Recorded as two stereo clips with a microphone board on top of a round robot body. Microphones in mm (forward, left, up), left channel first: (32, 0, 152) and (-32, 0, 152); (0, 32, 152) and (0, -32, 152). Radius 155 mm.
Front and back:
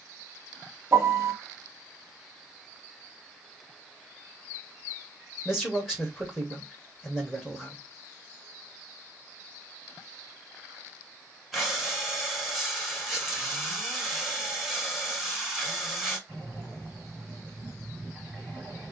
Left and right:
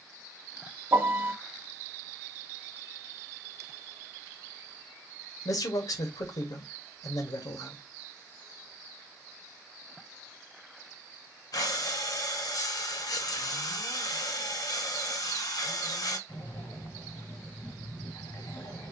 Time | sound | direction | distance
0.9 | a piano | 140° right | 1.1 m
5.5 | a man speaking | 95° left | 1.6 m
11.5 | breathing | 90° left | 1.7 m
16.3 | breathing | 105° left | 1.5 m